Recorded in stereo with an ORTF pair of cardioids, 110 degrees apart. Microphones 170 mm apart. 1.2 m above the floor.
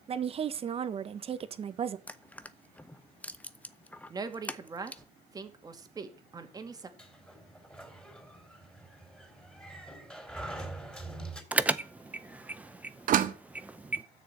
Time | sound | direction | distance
0.1 | a woman speaking | 40° right | 1.2 m
2.1 | crushing | 10° left | 0.9 m
4.1 | a woman speaking | 25° right | 2.5 m
7.0 | a sliding door | 5° left | 4.5 m
11.5 | an alarm | 10° right | 0.8 m
13.1 | a door slam | 60° right | 1.3 m